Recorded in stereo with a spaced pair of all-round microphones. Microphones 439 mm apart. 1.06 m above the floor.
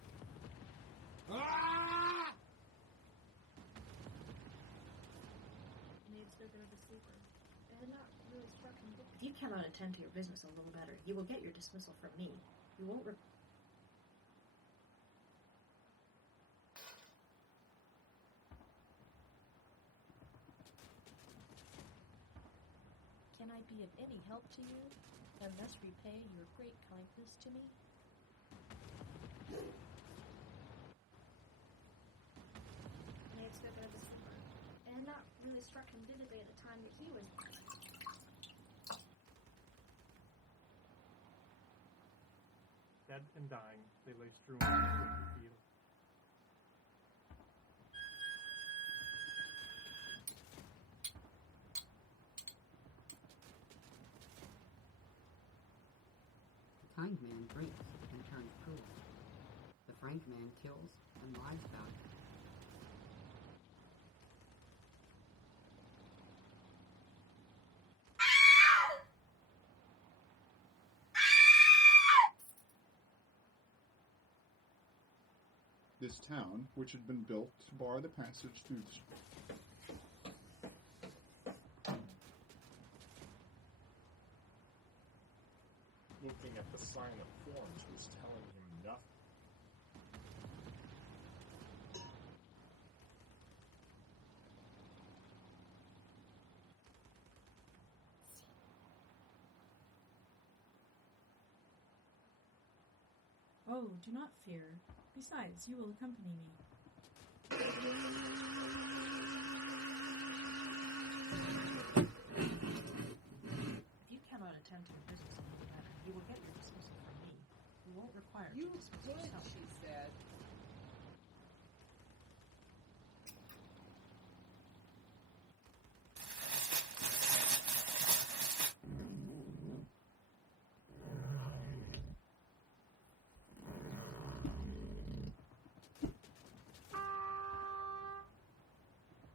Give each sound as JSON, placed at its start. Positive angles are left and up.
{"t": 1.3, "sound": "a scream", "side_deg": -40, "distance_m": 1.0}
{"t": 6.0, "sound": "a woman speaking", "side_deg": -10, "distance_m": 1.2}
{"t": 9.1, "sound": "a woman speaking", "side_deg": -30, "distance_m": 1.3}
{"t": 16.8, "sound": "a gunshot", "side_deg": 0, "distance_m": 1.1}
{"t": 23.3, "sound": "a woman speaking", "side_deg": 75, "distance_m": 0.6}
{"t": 29.5, "sound": "a whoosh", "side_deg": -65, "distance_m": 1.4}
{"t": 33.3, "sound": "a woman speaking", "side_deg": -35, "distance_m": 1.4}
{"t": 37.4, "sound": "dripping", "side_deg": 35, "distance_m": 0.9}
{"t": 43.1, "sound": "a man speaking", "side_deg": -5, "distance_m": 0.9}
{"t": 44.6, "sound": "a thud", "side_deg": -50, "distance_m": 1.5}
{"t": 47.9, "sound": "a violin", "side_deg": 15, "distance_m": 1.1}
{"t": 50.3, "sound": "cutlery clinking", "side_deg": -80, "distance_m": 0.8}
{"t": 56.8, "sound": "a man speaking", "side_deg": 40, "distance_m": 0.6}
{"t": 68.2, "sound": "a scream", "side_deg": 0, "distance_m": 1.1}
{"t": 72.4, "sound": "a dropped coin", "side_deg": -10, "distance_m": 0.7}
{"t": 76.0, "sound": "a man speaking", "side_deg": -10, "distance_m": 0.6}
{"t": 79.1, "sound": "running footsteps", "side_deg": 30, "distance_m": 1.1}
{"t": 81.8, "sound": "a door slam", "side_deg": -75, "distance_m": 1.0}
{"t": 86.2, "sound": "a man speaking", "side_deg": -20, "distance_m": 1.1}
{"t": 91.9, "sound": "a cowbell", "side_deg": 60, "distance_m": 1.0}
{"t": 98.2, "sound": "whispering", "side_deg": 45, "distance_m": 1.0}
{"t": 103.7, "sound": "a woman speaking", "side_deg": -25, "distance_m": 1.0}
{"t": 107.5, "sound": "a blender", "side_deg": -35, "distance_m": 1.0}
{"t": 111.3, "sound": "cutlery clinking", "side_deg": -35, "distance_m": 0.6}
{"t": 114.0, "sound": "a woman speaking", "side_deg": -65, "distance_m": 0.7}
{"t": 118.5, "sound": "a woman speaking", "side_deg": -20, "distance_m": 1.1}
{"t": 123.3, "sound": "scissors", "side_deg": -15, "distance_m": 0.7}
{"t": 126.2, "sound": "tearing paper", "side_deg": -60, "distance_m": 0.6}
{"t": 128.8, "sound": "a zipper", "side_deg": 5, "distance_m": 0.9}
{"t": 134.4, "sound": "a whoosh", "side_deg": 35, "distance_m": 0.9}
{"t": 136.9, "sound": "a trumpet", "side_deg": -35, "distance_m": 0.6}